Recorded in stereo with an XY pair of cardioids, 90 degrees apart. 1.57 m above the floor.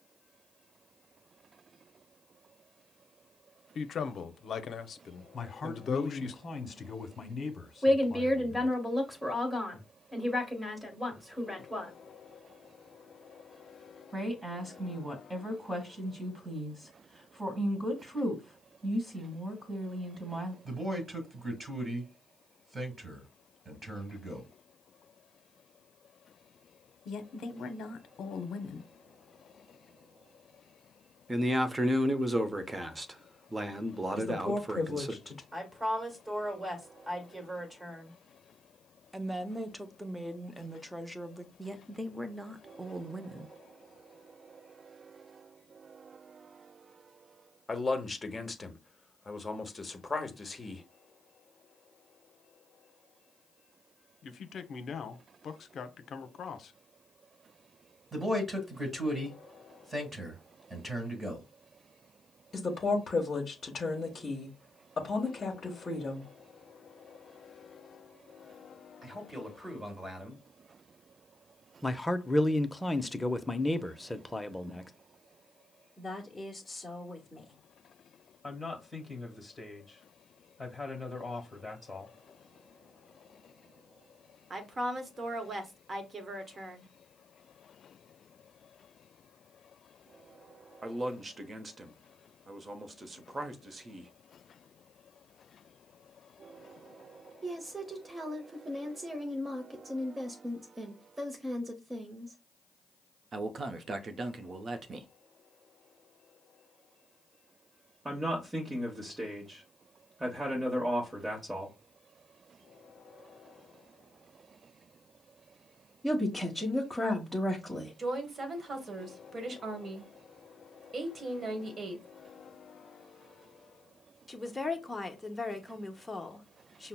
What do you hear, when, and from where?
3.8 s a man speaking: 50° left, 0.6 m
5.3 s a man speaking: 30° left, 1.2 m
7.8 s a woman speaking: 15° right, 1.5 m
14.1 s a woman speaking: 25° right, 1.7 m
20.6 s a man speaking: 25° right, 1.6 m
27.1 s a woman speaking: 65° left, 0.6 m
31.3 s a man speaking: 30° right, 0.6 m
34.2 s a woman speaking: 10° left, 1.2 m
35.5 s a woman speaking: 20° right, 1.5 m
39.1 s a woman speaking: 10° right, 0.6 m
41.6 s a woman speaking: 15° right, 0.5 m
47.7 s a man speaking: 15° left, 1.0 m
54.2 s a man speaking: 55° left, 0.7 m
58.1 s a man speaking: 30° right, 1.6 m
62.5 s a woman speaking: 30° left, 1.0 m
69.0 s a man speaking: 30° right, 1.6 m
71.8 s a man speaking: 5° left, 0.6 m
76.0 s a woman speaking: 5° left, 1.2 m
78.4 s a man speaking: 15° left, 1.3 m
84.5 s a woman speaking: 45° right, 0.9 m
90.8 s a man speaking: 40° right, 0.7 m
97.4 s a woman speaking: 25° right, 0.8 m
103.3 s a man speaking: 55° right, 0.6 m
108.0 s a man speaking: 25° right, 1.0 m
116.0 s a woman speaking: 15° right, 1.1 m
118.0 s a woman speaking: 55° right, 1.1 m
124.3 s a woman speaking: 5° left, 0.8 m